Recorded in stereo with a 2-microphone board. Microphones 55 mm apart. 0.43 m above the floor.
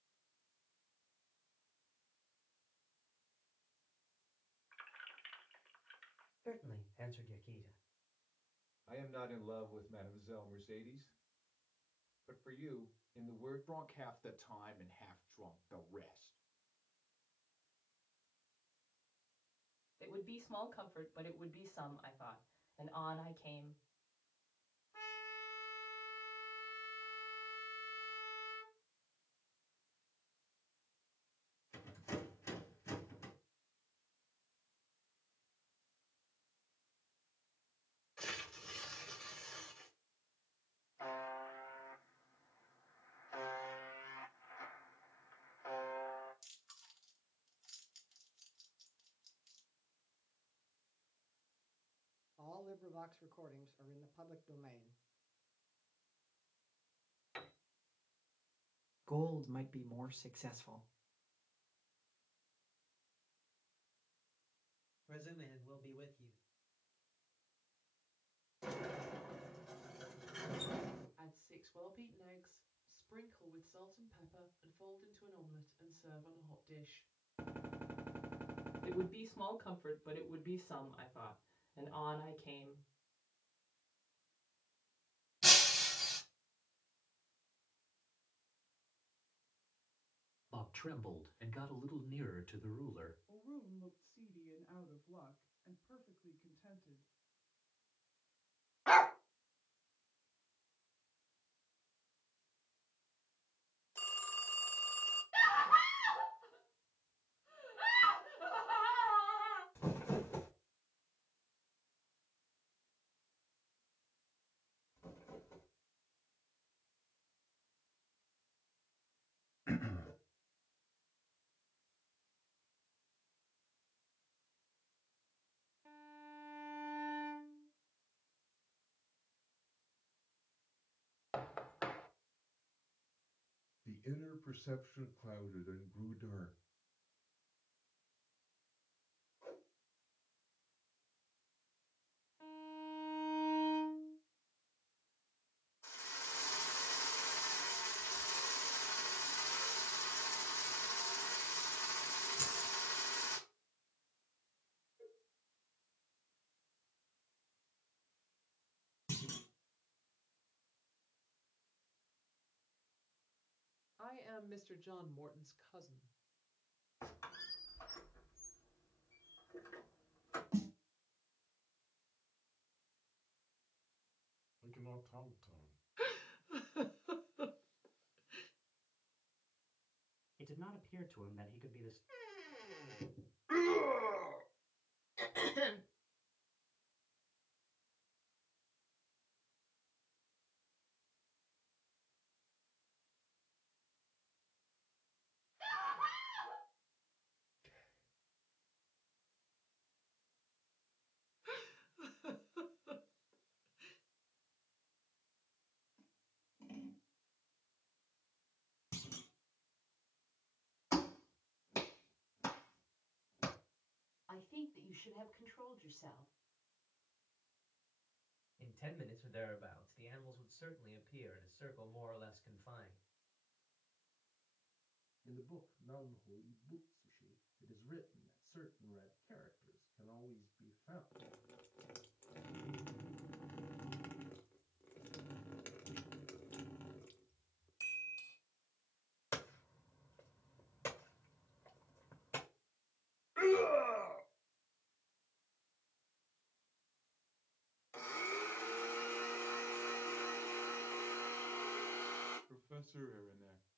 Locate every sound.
4.7 s keys jangling: centre (ahead or behind), 1.2 m
6.5 s a man speaking: 35° left (ahead or behind), 1.7 m
8.9 s a man speaking: 15° right (ahead or behind), 1.6 m
13.7 s a man speaking: 25° left (ahead or behind), 0.8 m
20.0 s a woman speaking: 60° left (ahead or behind), 2.5 m
24.9 s a trumpet: 75° left (ahead or behind), 2 m
31.7 s a rattle: 60° left (ahead or behind), 2.5 m
38.2 s tearing paper: 10° left (ahead or behind), 1.2 m
41.0 s a buzzer: 65° left (ahead or behind), 1.6 m
46.4 s chewing: 5° right (ahead or behind), 1.4 m
52.4 s a man speaking: 20° right (ahead or behind), 0.8 m
57.4 s a piano: 5° left (ahead or behind), 0.9 m
59.1 s a man speaking: 30° right (ahead or behind), 0.9 m
65.1 s a man speaking: 30° left (ahead or behind), 1.8 m
68.6 s a sliding door: 5° right (ahead or behind), 1.1 m
71.2 s a woman speaking: 30° right (ahead or behind), 1.6 m
77.4 s a gunshot: 40° right (ahead or behind), 0.9 m
78.8 s a woman speaking: 40° left (ahead or behind), 1.1 m
85.4 s breaking glass: 5° left (ahead or behind), 0.9 m
90.5 s a man speaking: 30° left (ahead or behind), 1.3 m
93.3 s a woman speaking: 50° left (ahead or behind), 2 m
98.9 s a dog barking: 15° left (ahead or behind), 0.5 m
104.0 s a phone ringing: 45° left (ahead or behind), 0.6 m
105.3 s a scream: 25° left (ahead or behind), 1.5 m
109.8 s crumpling: 50° left (ahead or behind), 1.9 m
115.0 s crumpling: 70° left (ahead or behind), 2 m
119.7 s throat clearing: 55° left (ahead or behind), 0.8 m
125.8 s a violin: 35° right (ahead or behind), 1.0 m
131.3 s knocking: 20° left (ahead or behind), 0.6 m
133.8 s a man speaking: 55° left (ahead or behind), 1.7 m
139.4 s a whoosh: 50° left (ahead or behind), 1.5 m
142.4 s a violin: 55° left (ahead or behind), 1.7 m
145.8 s a drill: 60° left (ahead or behind), 2.0 m
152.4 s keys jangling: 40° left (ahead or behind), 1.4 m
155.0 s a cowbell: 40° right (ahead or behind), 0.9 m
159.1 s a clunk: 60° left (ahead or behind), 1.8 m
164.0 s a woman speaking: 5° right (ahead or behind), 0.8 m
167.0 s a squeak: 65° left (ahead or behind), 2 m
170.5 s a snare drum: 60° right (ahead or behind), 0.6 m
174.6 s a man speaking: 10° right (ahead or behind), 1.2 m
176.0 s a giggle: 20° left (ahead or behind), 0.8 m
180.4 s a man speaking: 20° left (ahead or behind), 1.3 m
182.1 s a squeak: 5° left (ahead or behind), 0.6 m
183.5 s a scream: 20° left (ahead or behind), 0.7 m
185.2 s throat clearing: 55° left (ahead or behind), 1.7 m
195.6 s a scream: 20° right (ahead or behind), 1.5 m
197.6 s whispering: 10° left (ahead or behind), 1.3 m
201.4 s a giggle: 5° left (ahead or behind), 1.5 m
206.0 s scissors: 45° left (ahead or behind), 1.8 m
208.9 s a clunk: 55° left (ahead or behind), 0.9 m
210.9 s a clap: 65° left (ahead or behind), 1.7 m
214.3 s a woman speaking: 55° left (ahead or behind), 3 m
218.6 s a man speaking: 35° left (ahead or behind), 2 m
225.2 s a man speaking: 70° left (ahead or behind), 2.5 m
231.1 s dripping: 35° left (ahead or behind), 0.6 m
237.8 s a chime: 85° left, 2.5 m
239.3 s hammering: 50° left (ahead or behind), 1.6 m
243.4 s a scream: 35° left (ahead or behind), 1.2 m
247.9 s a blender: 50° left (ahead or behind), 2 m
252.5 s a man speaking: 35° right (ahead or behind), 0.9 m